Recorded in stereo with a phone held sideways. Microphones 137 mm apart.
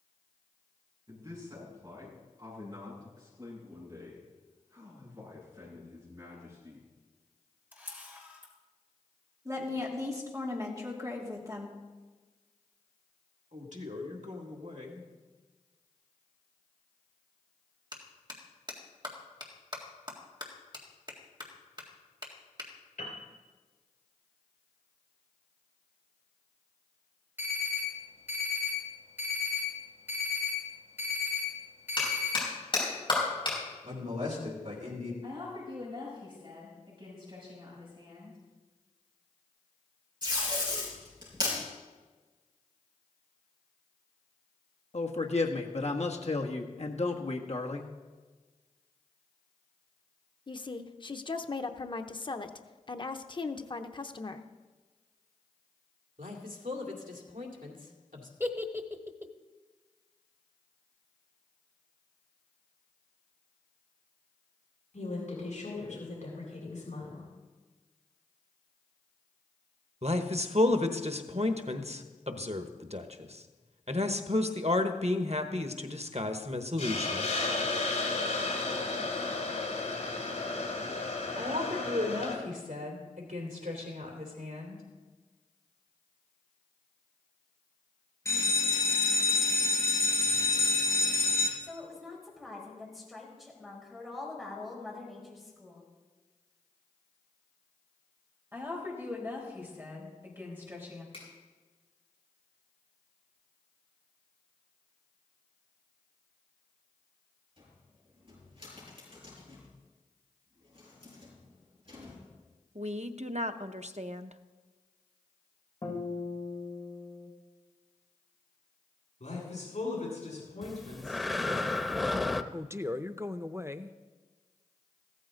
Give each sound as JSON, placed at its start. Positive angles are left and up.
{"t": 1.1, "sound": "a man speaking", "side_deg": -30, "distance_m": 7.0}
{"t": 7.7, "sound": "a camera shutter", "side_deg": -15, "distance_m": 3.0}
{"t": 9.4, "sound": "a woman speaking", "side_deg": -25, "distance_m": 2.5}
{"t": 13.5, "sound": "a man speaking", "side_deg": -65, "distance_m": 1.9}
{"t": 17.9, "sound": "a clap", "side_deg": -35, "distance_m": 1.9}
{"t": 23.0, "sound": "a piano", "side_deg": 80, "distance_m": 4.5}
{"t": 27.4, "sound": "an alarm", "side_deg": -15, "distance_m": 8.0}
{"t": 32.0, "sound": "a clap", "side_deg": 40, "distance_m": 6.0}
{"t": 33.8, "sound": "a man speaking", "side_deg": -55, "distance_m": 3.0}
{"t": 35.2, "sound": "a woman speaking", "side_deg": -40, "distance_m": 6.0}
{"t": 40.2, "sound": "tape being pulled", "side_deg": -30, "distance_m": 7.0}
{"t": 44.9, "sound": "a man speaking", "side_deg": 55, "distance_m": 1.5}
{"t": 50.5, "sound": "a woman speaking", "side_deg": 35, "distance_m": 0.7}
{"t": 56.2, "sound": "a man speaking", "side_deg": -80, "distance_m": 2.5}
{"t": 58.4, "sound": "a giggle", "side_deg": -20, "distance_m": 0.9}
{"t": 64.9, "sound": "a woman speaking", "side_deg": 65, "distance_m": 7.5}
{"t": 70.0, "sound": "a man speaking", "side_deg": -50, "distance_m": 1.0}
{"t": 76.8, "sound": "a hiss", "side_deg": 60, "distance_m": 2.5}
{"t": 81.4, "sound": "a woman speaking", "side_deg": -80, "distance_m": 3.5}
{"t": 88.2, "sound": "a bell", "side_deg": 20, "distance_m": 3.0}
{"t": 91.6, "sound": "a woman speaking", "side_deg": 0, "distance_m": 4.5}
{"t": 98.5, "sound": "a woman speaking", "side_deg": -15, "distance_m": 4.0}
{"t": 101.1, "sound": "a finger snap", "side_deg": 45, "distance_m": 6.5}
{"t": 107.6, "sound": "a cupboard door", "side_deg": -40, "distance_m": 6.5}
{"t": 112.8, "sound": "a woman speaking", "side_deg": -55, "distance_m": 0.6}
{"t": 115.8, "sound": "a guitar", "side_deg": 30, "distance_m": 3.5}
{"t": 119.2, "sound": "a man speaking", "side_deg": 60, "distance_m": 7.5}
{"t": 120.6, "sound": "breathing", "side_deg": 0, "distance_m": 0.6}
{"t": 122.5, "sound": "a man speaking", "side_deg": -20, "distance_m": 0.5}